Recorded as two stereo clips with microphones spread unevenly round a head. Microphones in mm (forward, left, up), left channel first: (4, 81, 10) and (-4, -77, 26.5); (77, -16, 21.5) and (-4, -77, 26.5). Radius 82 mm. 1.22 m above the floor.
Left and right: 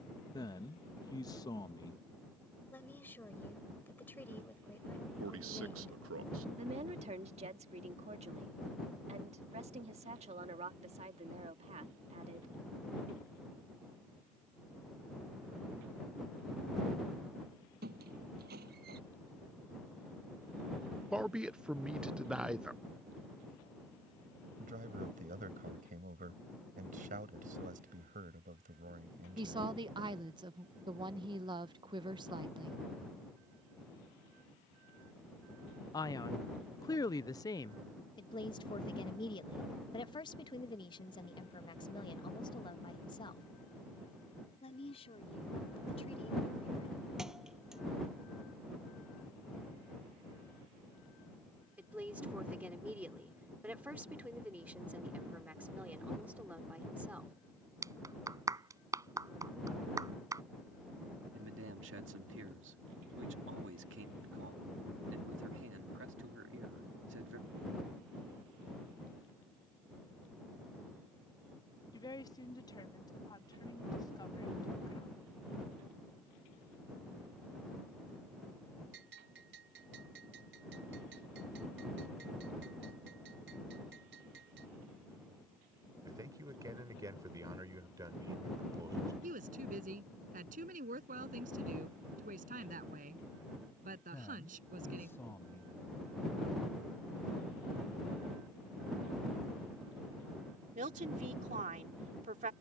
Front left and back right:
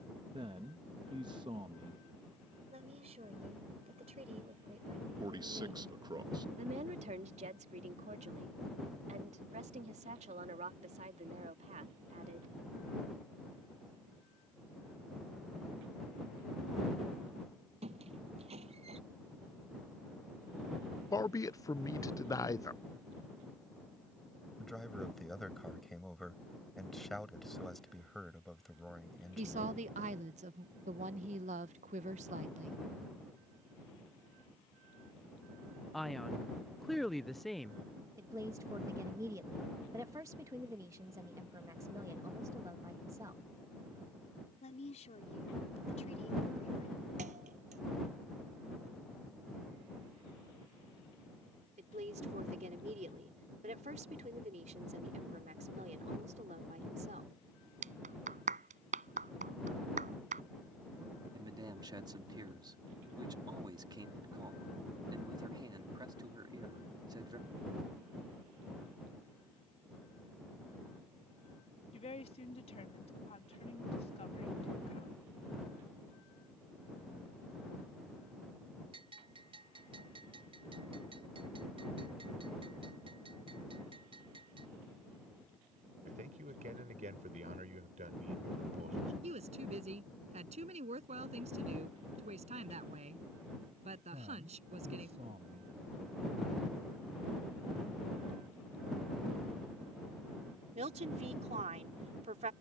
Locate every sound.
0.3 s a man speaking: 155° left
2.7 s a woman speaking: 165° left
5.2 s a man speaking: 95° right
6.5 s a woman speaking: 145° right
17.8 s a squeak: 125° right
21.1 s a man speaking: 5° right
24.6 s a man speaking: 50° right
29.4 s a woman speaking: 160° right
35.9 s a man speaking: 120° left
38.2 s a woman speaking: 150° left
44.6 s a woman speaking: 30° left
47.2 s a thud: straight behind
51.8 s a woman speaking: 175° right
57.8 s a clap: 165° right
61.3 s a man speaking: 95° right
71.9 s a woman speaking: 20° left
78.9 s a bell: 110° right
86.0 s a man speaking: 160° right
89.2 s a woman speaking: 135° right
94.1 s a man speaking: 165° left
100.8 s a woman speaking: 140° right